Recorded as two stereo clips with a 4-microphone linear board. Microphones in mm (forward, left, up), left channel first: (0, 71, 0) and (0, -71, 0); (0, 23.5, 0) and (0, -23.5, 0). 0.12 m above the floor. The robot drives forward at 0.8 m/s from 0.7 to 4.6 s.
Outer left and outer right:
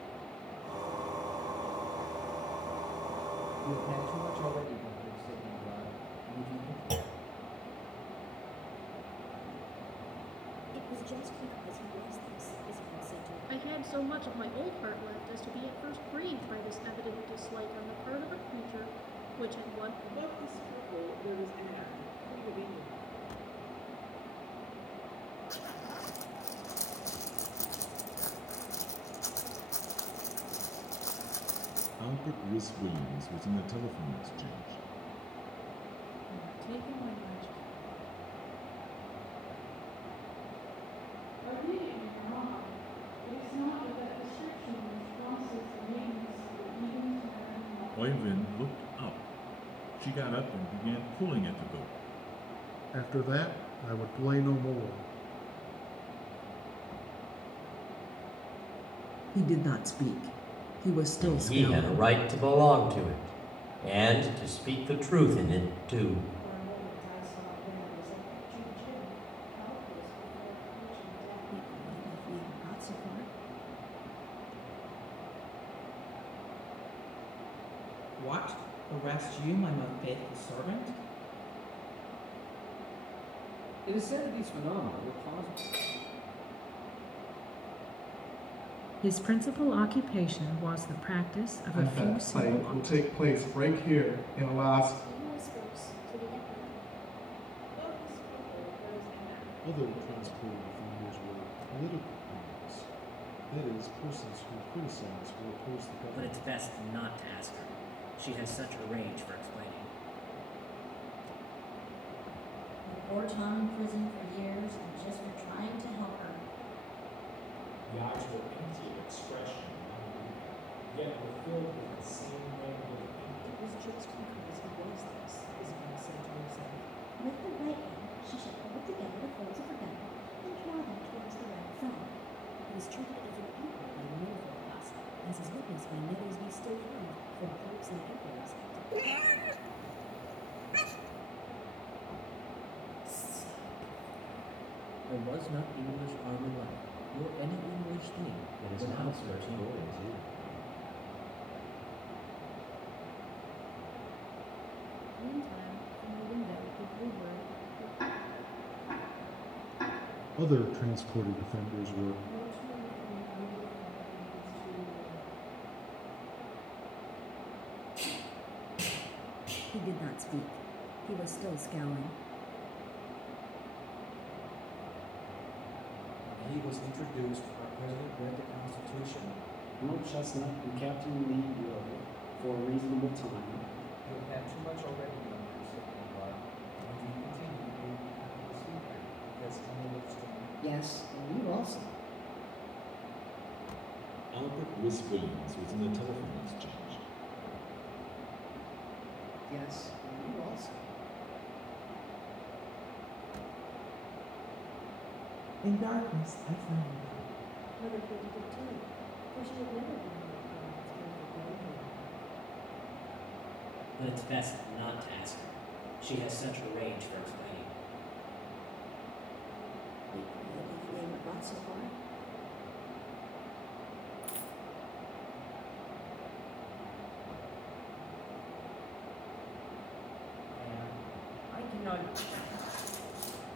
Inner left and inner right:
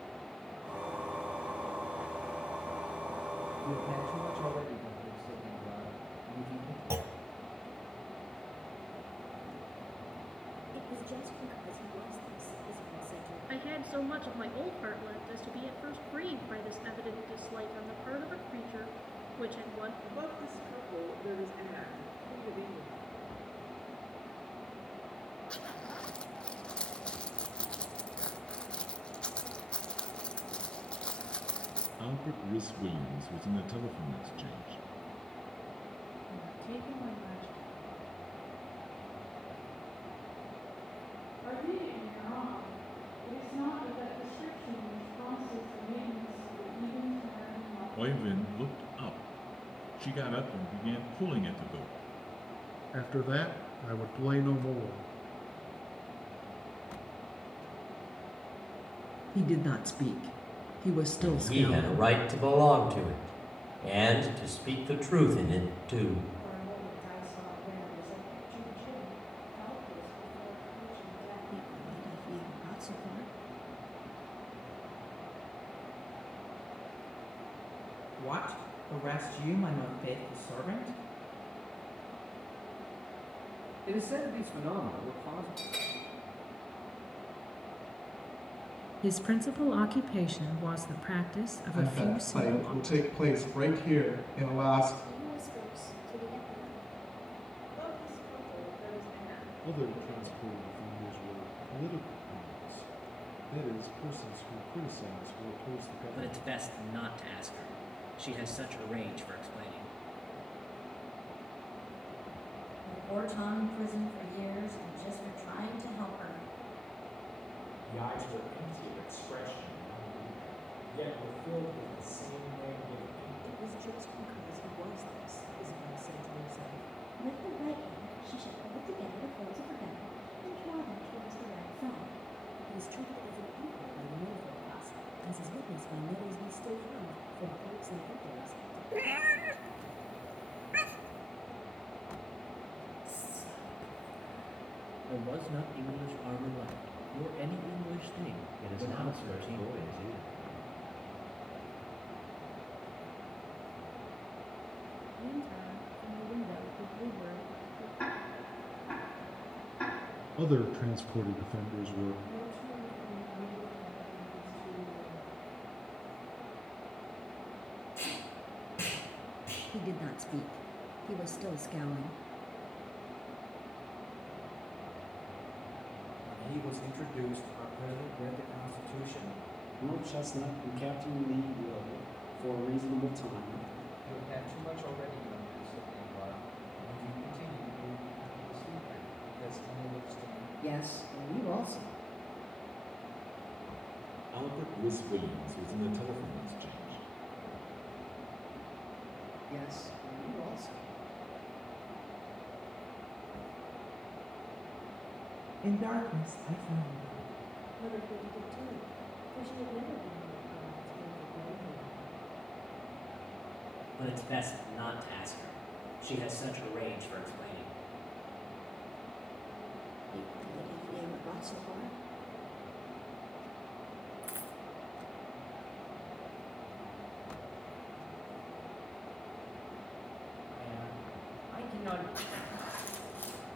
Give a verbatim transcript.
You've had too much already, Doctor Sidney Brown. You drink it? It was just because he was this, this concentrated. I had so much of my old part left as to be at first grieved by this evident dislike on the part of a creature which had one. Above this couple, there is Anne, who will be in. Albert Rhys Williams was in a telephone exchange. Taking my magic. I really am not. It's not that description responses to names even to Oyvind looked up. She got up and began pulling at the boat. After that, I would play no more. He did not speak. He was still and he had a right to belong to it, and to speak the truth in it, too. What? Arrest you, my most faithful servant? It is said that these phenomena were caused. His principal occupation was the practice of a few simple... That will take place right here in Alaska. Other transformed figures were political opponents. That is, persons who criticize or oppose the government. But it's best not to ask her. She has such a range for explaining. The poor Tom in prison for years and just for trying to help her. The eyes were empty of expression, yet were filled with the same negative. It was just because he was this, Isabel said to herself. With the right hand, she should hold together the folds of her gown and draw them towards the right side. He was treated as an equal by the military class, as is witnessed by mothers who stay home from popes and emperors. There was not English army life, nor any English thing that is not such glorious either. Meantime, from the window, the blue bird. Other transported offenders were. He did not speak. He was still scowling. He was introduced, our president read the Constitution. Colonel Chestnut and Captain Lee will, for a reasonable time. You have had too much already, Doctor Sidney Brown. And if you continue, you will become a secret. That's only Yes, and you also. Albert Rhys Williams was in the telephone exchange. Yes, and you also. In darkness, I found you. Mother could have too, for she had never been in the clouds. But it's best not to ask her. She has such a range for explaining. Anything about so far? And I cannot.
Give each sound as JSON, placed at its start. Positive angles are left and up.
{"t": 3.6, "sound": "a man speaking", "side_deg": -5, "distance_m": 2.0}
{"t": 6.9, "sound": "a clunk", "side_deg": -65, "distance_m": 1.0}
{"t": 10.7, "sound": "a woman speaking", "side_deg": -50, "distance_m": 3.5}
{"t": 13.5, "sound": "a woman speaking", "side_deg": -30, "distance_m": 1.3}
{"t": 20.0, "sound": "a woman speaking", "side_deg": -65, "distance_m": 5.5}
{"t": 25.5, "sound": "a zipper", "side_deg": 20, "distance_m": 0.8}
{"t": 32.0, "sound": "a man speaking", "side_deg": -25, "distance_m": 1.4}
{"t": 36.3, "sound": "a woman speaking", "side_deg": 35, "distance_m": 4.0}
{"t": 41.4, "sound": "a woman speaking", "side_deg": 75, "distance_m": 5.5}
{"t": 47.9, "sound": "a man speaking", "side_deg": 15, "distance_m": 1.6}
{"t": 52.9, "sound": "a man speaking", "side_deg": 25, "distance_m": 1.2}
{"t": 59.4, "sound": "a woman speaking", "side_deg": 20, "distance_m": 1.5}
{"t": 61.2, "sound": "a man speaking", "side_deg": 0, "distance_m": 6.5}
{"t": 66.4, "sound": "a woman speaking", "side_deg": 60, "distance_m": 10.0}
{"t": 71.5, "sound": "a woman speaking", "side_deg": -15, "distance_m": 1.6}
{"t": 78.2, "sound": "a woman speaking", "side_deg": 55, "distance_m": 2.5}
{"t": 83.9, "sound": "a man speaking", "side_deg": -45, "distance_m": 3.0}
{"t": 85.6, "sound": "a bell", "side_deg": 10, "distance_m": 6.5}
{"t": 89.0, "sound": "a woman speaking", "side_deg": 5, "distance_m": 1.2}
{"t": 91.7, "sound": "a woman speaking", "side_deg": 15, "distance_m": 7.5}
{"t": 95.0, "sound": "a woman speaking", "side_deg": 0, "distance_m": 5.0}
{"t": 97.7, "sound": "a woman speaking", "side_deg": 70, "distance_m": 6.0}
{"t": 99.6, "sound": "a man speaking", "side_deg": 50, "distance_m": 2.0}
{"t": 106.2, "sound": "a man speaking", "side_deg": -20, "distance_m": 2.0}
{"t": 112.8, "sound": "a woman speaking", "side_deg": 70, "distance_m": 8.0}
{"t": 117.9, "sound": "a man speaking", "side_deg": 65, "distance_m": 7.0}
{"t": 123.4, "sound": "a woman speaking", "side_deg": -65, "distance_m": 5.5}
{"t": 127.2, "sound": "a woman speaking", "side_deg": 0, "distance_m": 3.5}
{"t": 132.7, "sound": "a woman speaking", "side_deg": -55, "distance_m": 2.5}
{"t": 138.9, "sound": "a cat meowing", "side_deg": -45, "distance_m": 0.6}
{"t": 143.1, "sound": "whispering", "side_deg": 60, "distance_m": 2.0}
{"t": 145.1, "sound": "a man speaking", "side_deg": -35, "distance_m": 2.5}
{"t": 148.6, "sound": "a man speaking", "side_deg": -35, "distance_m": 2.0}
{"t": 155.2, "sound": "a woman speaking", "side_deg": -55, "distance_m": 1.8}
{"t": 158.0, "sound": "ticking", "side_deg": 30, "distance_m": 5.0}
{"t": 160.4, "sound": "a man speaking", "side_deg": -25, "distance_m": 1.3}
{"t": 162.2, "sound": "a woman speaking", "side_deg": 45, "distance_m": 9.0}
{"t": 168.0, "sound": "tape being pulled", "side_deg": 60, "distance_m": 7.0}
{"t": 169.7, "sound": "a woman speaking", "side_deg": 15, "distance_m": 1.6}
{"t": 176.2, "sound": "a man speaking", "side_deg": 40, "distance_m": 5.0}
{"t": 179.8, "sound": "a man speaking", "side_deg": 5, "distance_m": 5.5}
{"t": 184.0, "sound": "a man speaking", "side_deg": 20, "distance_m": 8.0}
{"t": 190.6, "sound": "a man speaking", "side_deg": 45, "distance_m": 4.0}
{"t": 194.3, "sound": "a man speaking", "side_deg": -55, "distance_m": 4.0}
{"t": 199.5, "sound": "a man speaking", "side_deg": 0, "distance_m": 5.0}
{"t": 205.6, "sound": "a woman speaking", "side_deg": -25, "distance_m": 2.5}
{"t": 207.8, "sound": "a woman speaking", "side_deg": 0, "distance_m": 5.0}
{"t": 214.0, "sound": "a man speaking", "side_deg": 80, "distance_m": 6.5}
{"t": 220.1, "sound": "a woman speaking", "side_deg": -20, "distance_m": 4.5}
{"t": 224.2, "sound": "a dropped coin", "side_deg": -50, "distance_m": 1.1}
{"t": 230.5, "sound": "a man speaking", "side_deg": 10, "distance_m": 9.0}
{"t": 232.2, "sound": "a zipper", "side_deg": 45, "distance_m": 3.0}